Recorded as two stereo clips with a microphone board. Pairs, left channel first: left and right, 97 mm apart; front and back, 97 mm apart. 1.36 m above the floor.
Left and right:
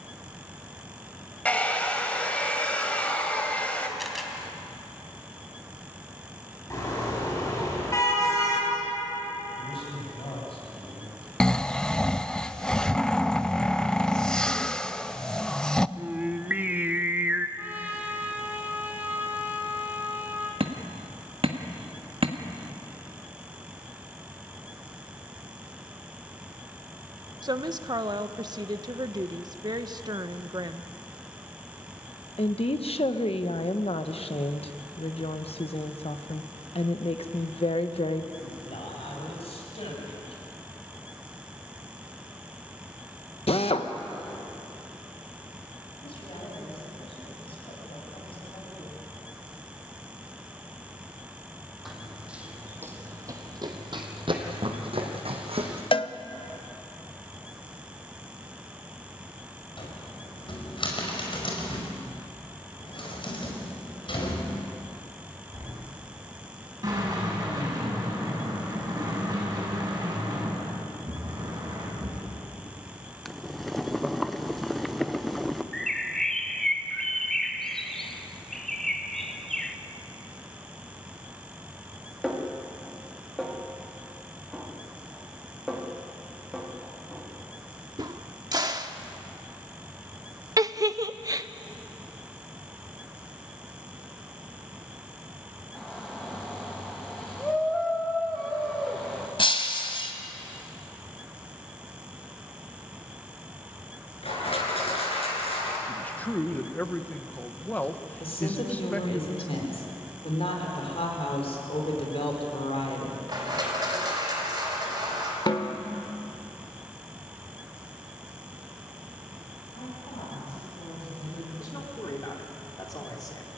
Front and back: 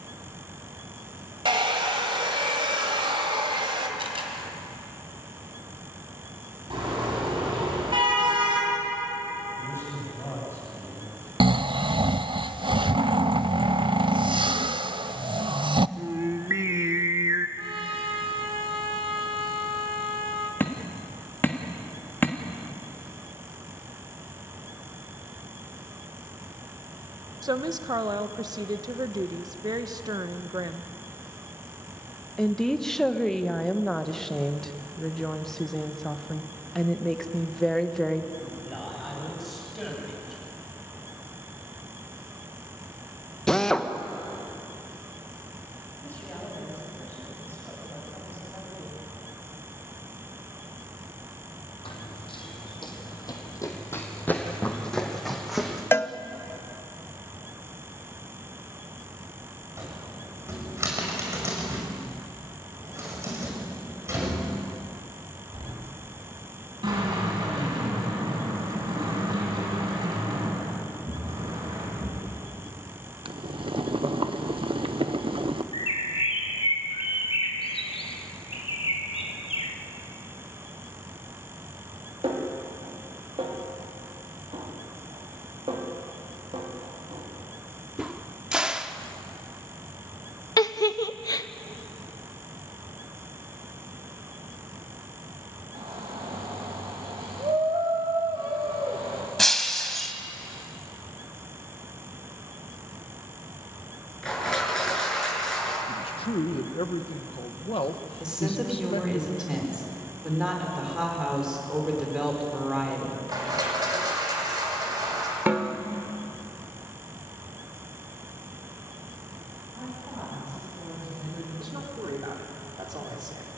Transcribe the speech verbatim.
So Miss Carlyle proceeded to her duties, very stern and grim. "Indeed, Chevreuse, I am not ashamed," rejoined Suzanne softly, "and it makes me very, very..." "I understand it." Mister Gallagher has the pleasure of being spoken by the officers on the gate. True that everything called wealth... The sense of humor is intense, but not of the ha-ha's overdeveloped variety. I thought Missus Thorne's memory... Just don't worry about it. That's all I said.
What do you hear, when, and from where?
1.4 s a hair dryer: 165° left, 2.5 m
4.0 s a camera shutter: straight behind, 3 m
6.7 s a car horn: 150° left, 6 m
9.6 s a man speaking: 65° left, 10 m
11.4 s snoring: 170° left, 0.5 m
16.0 s singing: 150° right, 0.9 m
17.6 s a trumpet: 160° right, 3 m
20.6 s hammering: 70° right, 1.6 m
27.4 s a woman speaking: 135° right, 1.0 m
32.4 s a woman speaking: 85° left, 1.2 m
38.4 s a man speaking: 90° left, 7 m
43.5 s a drill: 85° left, 1.3 m
46.0 s a woman speaking: 70° left, 7.5 m
51.9 s running footsteps: straight ahead, 3.5 m; by 55.8 s 95° right, 4.5 m
55.9 s a cowbell: 65° left, 0.9 m
59.8 s a cupboard door: 120° left, 5.5 m
65.5 s a door slam: 150° right, 8.5 m
66.8 s a drill: 145° right, 7 m
73.2 s boiling: straight behind, 0.7 m
75.7 s a bird: 5° left, 1.6 m
82.2 s a snare drum: straight behind, 3 m
88.0 s a crack: 105° right, 1.1 m
90.6 s a giggle: 40° right, 0.6 m
95.8 s a shout: 175° left, 2.5 m
99.4 s breaking glass: 85° left, 2 m
104.2 s crushing: 85° left, 7 m
105.9 s a man speaking: 15° left, 1.2 m
108.2 s a woman speaking: 100° left, 4.5 m
113.3 s crushing: 140° right, 6.5 m
115.5 s a snare drum: 115° left, 1.6 m
119.7 s a woman speaking: 115° left, 6.5 m
121.6 s a man speaking: 140° left, 3.5 m